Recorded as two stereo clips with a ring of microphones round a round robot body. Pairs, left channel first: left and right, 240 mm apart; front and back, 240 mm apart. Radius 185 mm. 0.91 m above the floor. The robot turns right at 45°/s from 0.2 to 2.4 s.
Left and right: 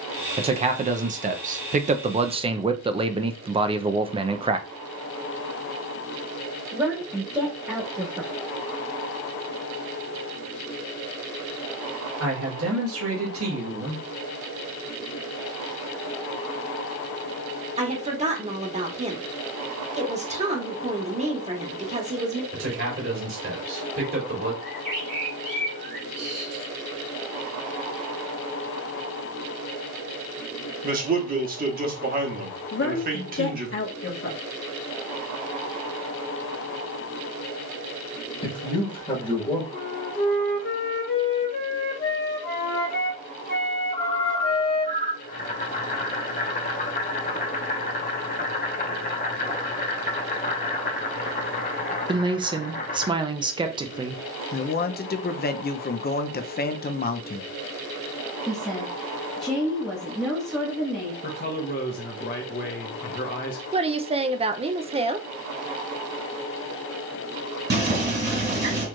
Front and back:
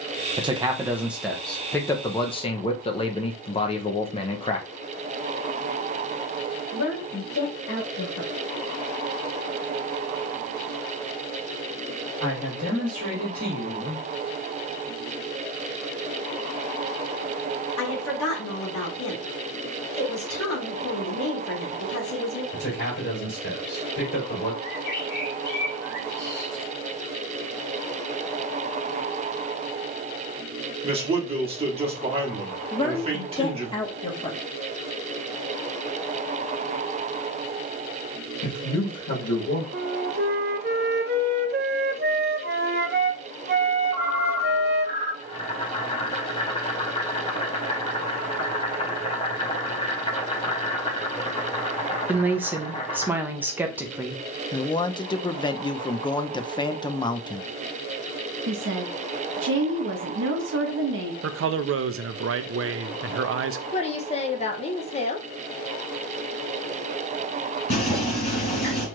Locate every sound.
0.4 s a man speaking: 130° right, 0.5 m; by 4.7 s 40° right, 0.5 m
6.7 s a woman speaking: 15° right, 1.5 m
12.2 s a man speaking: 70° right, 1.4 m
17.8 s a woman speaking: 30° right, 1.6 m
22.5 s a man speaking: 55° right, 2.5 m
24.6 s a bird: 45° right, 2.5 m
30.8 s a man speaking: 125° right, 1.1 m
32.7 s a woman speaking: 70° left, 1.2 m
38.4 s a man speaking: 20° left, 1.4 m
39.7 s a flute: 135° left, 0.8 m
43.9 s a ringtone: 135° left, 1.6 m
45.2 s boiling: 55° left, 1.0 m
52.1 s a woman speaking: 110° right, 0.5 m
54.5 s a man speaking: 65° left, 0.6 m
58.5 s a woman speaking: 175° left, 0.9 m
61.2 s a man speaking: 145° left, 0.6 m
63.7 s a woman speaking: 40° right, 0.5 m
67.7 s boiling: 45° right, 3 m